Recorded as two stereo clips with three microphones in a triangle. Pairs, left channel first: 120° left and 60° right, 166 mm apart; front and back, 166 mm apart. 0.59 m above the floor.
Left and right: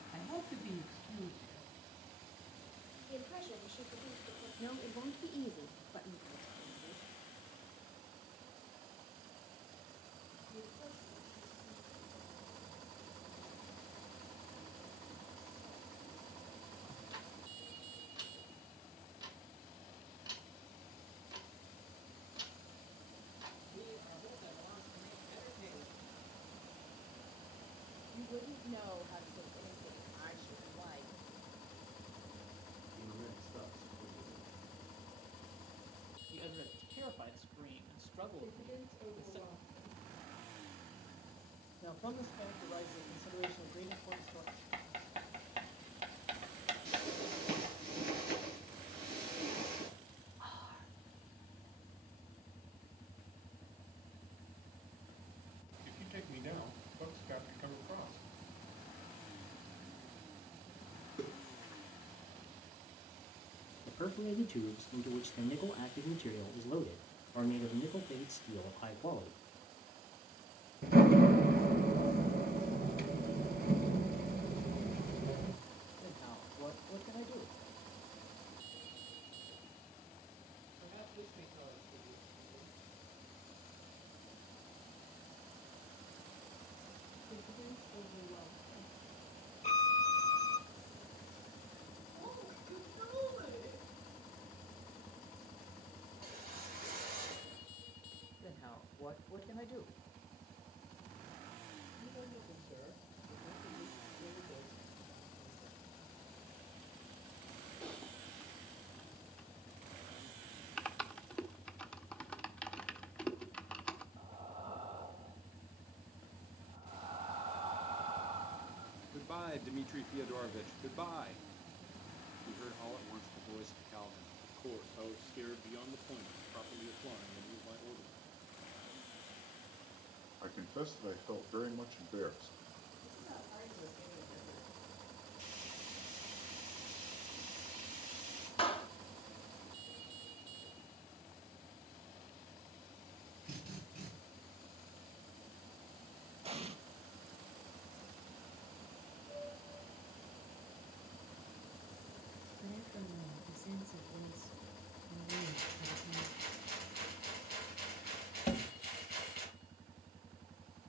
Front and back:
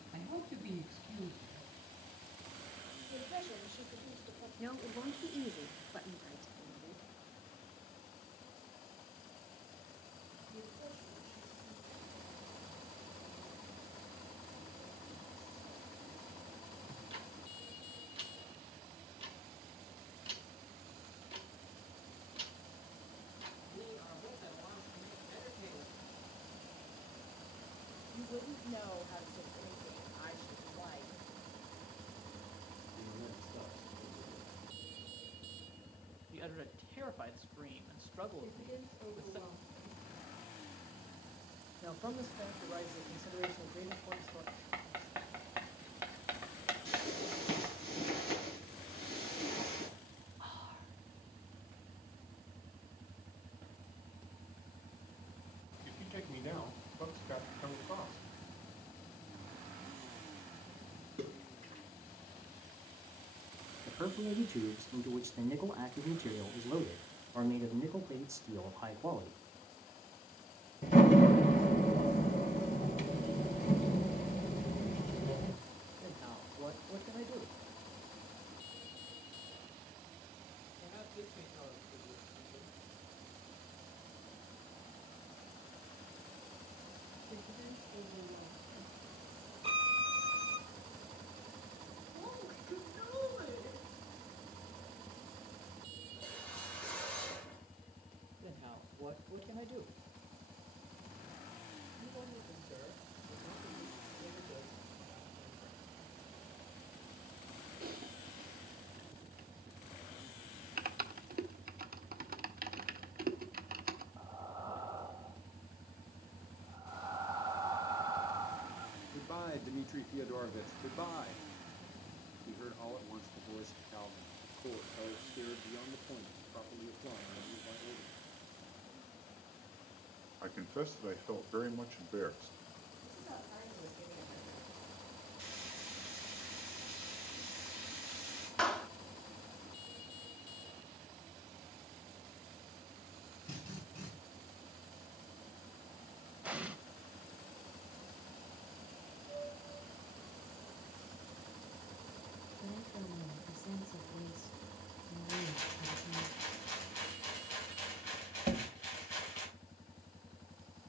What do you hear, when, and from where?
0.1 s a man speaking: 160° right, 3.5 m
3.1 s a woman speaking: 145° right, 3 m
4.6 s a woman speaking: 85° left, 0.7 m
10.5 s a woman speaking: 130° right, 3 m
16.8 s ticking: 125° right, 1.7 m
23.7 s a man speaking: 70° right, 5 m
28.1 s a woman speaking: 35° right, 0.9 m
33.0 s a man speaking: 135° right, 1.6 m
36.3 s a man speaking: 100° right, 1.1 m
38.4 s a woman speaking: 95° right, 7 m
41.8 s a man speaking: 115° left, 0.8 m
43.4 s writing: 105° right, 1.3 m
46.9 s a whoosh: 65° right, 6.5 m
50.4 s whispering: 120° right, 1.6 m
55.8 s a man speaking: 70° right, 2.5 m
61.2 s a splash: 125° right, 3.5 m
63.9 s a man speaking: 115° left, 1.0 m
70.8 s a door slam: 45° right, 1.6 m
76.0 s a man speaking: 125° left, 0.8 m
80.8 s a man speaking: 85° right, 5.5 m
87.3 s a woman speaking: 175° left, 1.5 m
89.6 s a violin: 140° left, 0.7 m
92.1 s a woman speaking: 105° right, 3.5 m
96.2 s a whoosh: 80° right, 1.8 m
98.4 s a man speaking: 175° left, 1.0 m
102.0 s a man speaking: 90° right, 6 m
107.8 s typing on a keyboard: 160° right, 0.6 m
114.2 s breathing: 110° right, 0.6 m
119.1 s a man speaking: 25° left, 0.7 m
124.4 s a man speaking: 25° left, 0.6 m
130.4 s a man speaking: 110° right, 1.1 m
133.0 s a woman speaking: 105° right, 5 m
135.4 s frying: 100° right, 5 m
138.6 s a clap: 85° left, 0.6 m
143.4 s a drill: 80° right, 6 m
146.4 s an explosion: 100° right, 0.5 m
149.3 s a piano: 165° left, 1.2 m
152.6 s a woman speaking: 45° right, 2.0 m
155.3 s a rattle: 75° right, 4.5 m
158.5 s a thud: 160° left, 0.9 m